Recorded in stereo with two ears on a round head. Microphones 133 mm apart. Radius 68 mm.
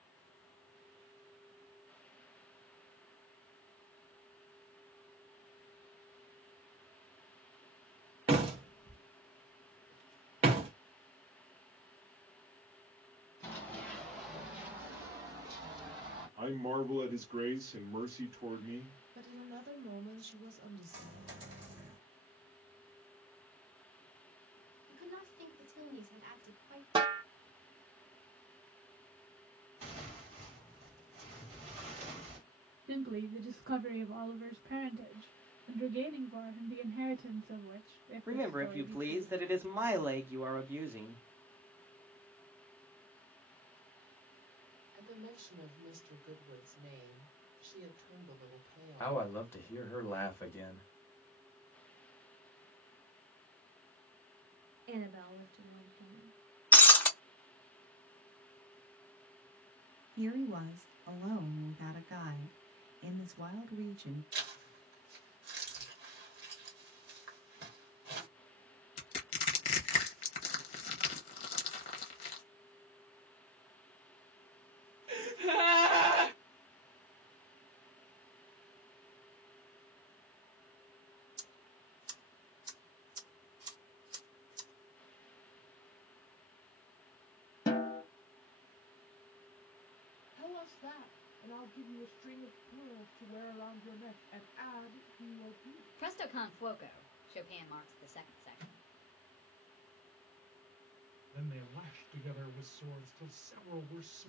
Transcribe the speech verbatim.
I marvel at his grace and mercy toward me. But in another moment she was undeceived. I could not think the Tonys had acted quite... Simply the discovery of Oliver's parentage, and regaining for him the inheritance of which... If Remember, if you please, that it is my leg you are abusing. At the mention of Mister Goodwood's name, she had turned a little pale. How I love to hear her laugh again. Annabelle lifted one hand. Here he was, alone without a guide, in this wild region. That, and I'll give you a string of pearls to wear around your neck and add to your beauty. Presto con fuoco. Chopin marks the second section. Then they lashed together with swords till several were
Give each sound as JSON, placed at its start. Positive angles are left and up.
{"t": 8.3, "sound": "a door slam", "side_deg": -35, "distance_m": 0.6}
{"t": 13.4, "sound": "running footsteps", "side_deg": 15, "distance_m": 1.4}
{"t": 16.4, "sound": "a man speaking", "side_deg": -35, "distance_m": 1.2}
{"t": 19.1, "sound": "a woman speaking", "side_deg": -80, "distance_m": 1.1}
{"t": 20.9, "sound": "a dropped coin", "side_deg": -40, "distance_m": 1.9}
{"t": 24.9, "sound": "a woman speaking", "side_deg": -55, "distance_m": 1.5}
{"t": 26.9, "sound": "a snare drum", "side_deg": -35, "distance_m": 0.8}
{"t": 29.8, "sound": "tearing paper", "side_deg": -40, "distance_m": 1.5}
{"t": 32.9, "sound": "a woman speaking", "side_deg": -70, "distance_m": 0.6}
{"t": 38.3, "sound": "a man speaking", "side_deg": -15, "distance_m": 0.7}
{"t": 44.9, "sound": "a woman speaking", "side_deg": -55, "distance_m": 1.4}
{"t": 49.0, "sound": "a man speaking", "side_deg": 15, "distance_m": 1.0}
{"t": 54.9, "sound": "a woman speaking", "side_deg": -60, "distance_m": 0.8}
{"t": 56.7, "sound": "breaking glass", "side_deg": 10, "distance_m": 0.6}
{"t": 60.2, "sound": "a woman speaking", "side_deg": -85, "distance_m": 1.0}
{"t": 64.3, "sound": "a zipper", "side_deg": -80, "distance_m": 1.2}
{"t": 69.0, "sound": "crushing", "side_deg": 40, "distance_m": 0.6}
{"t": 75.1, "sound": "a gasp", "side_deg": -35, "distance_m": 1.0}
{"t": 81.4, "sound": "ticking", "side_deg": -30, "distance_m": 0.8}
{"t": 87.7, "sound": "a snare drum", "side_deg": 25, "distance_m": 0.8}
{"t": 90.4, "sound": "a woman speaking", "side_deg": 40, "distance_m": 0.7}
{"t": 96.0, "sound": "a woman speaking", "side_deg": 45, "distance_m": 0.6}
{"t": 98.6, "sound": "a microwave", "side_deg": -80, "distance_m": 1.1}
{"t": 101.3, "sound": "a man speaking", "side_deg": -65, "distance_m": 1.4}